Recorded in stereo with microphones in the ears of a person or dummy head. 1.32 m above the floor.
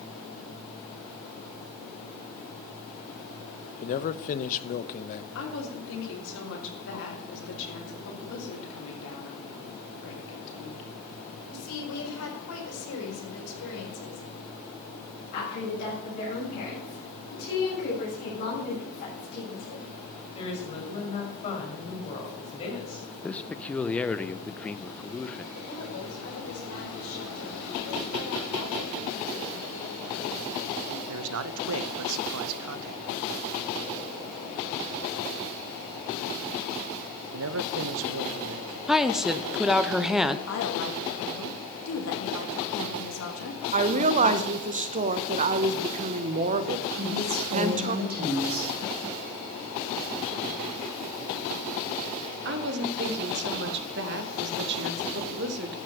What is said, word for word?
You never finish milking that. I wasn't thinking so much of that as the chance of a blizzard coming down and right against me. See, we've had quite a series of experiences. After the death of their own parents, two young Coopers paid long visits at Stevenson. There is little enough fun in the world as it is. This peculiarity of the dream of illusion there is not a twig but supplies contact. Never finish milking. Hyacinth put out her hand. I don't like it. Do let me like the Sandra. I realized with the stork that I was becoming morbid and tortuous. I wasn't thinking so much of that as the chance of a blizzard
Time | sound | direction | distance
3.8 | a man speaking | 40° left (ahead or behind) | 0.8 m
5.3 | a woman speaking | 70° left (ahead or behind) | 3.5 m
11.5 | a woman speaking | 90° left | 4.5 m
15.3 | a woman speaking | 55° left (ahead or behind) | 6.5 m
20.4 | a woman speaking | 35° left (ahead or behind) | 6 m
23.2 | a man speaking | 10° left (ahead or behind) | 0.6 m
25.6 | a woman speaking | 85° left | 6 m
31.1 | a man speaking | 75° right (ahead or behind) | 0.8 m
37.3 | a man speaking | 70° right (ahead or behind) | 0.9 m
38.9 | a woman speaking | 5° right (ahead or behind) | 0.6 m
40.5 | a woman speaking | 75° left (ahead or behind) | 2.5 m
43.7 | a woman speaking | 35° right (ahead or behind) | 0.9 m
47.0 | a woman speaking | 45° right (ahead or behind) | 3 m
52.5 | a woman speaking | 60° right (ahead or behind) | 1.2 m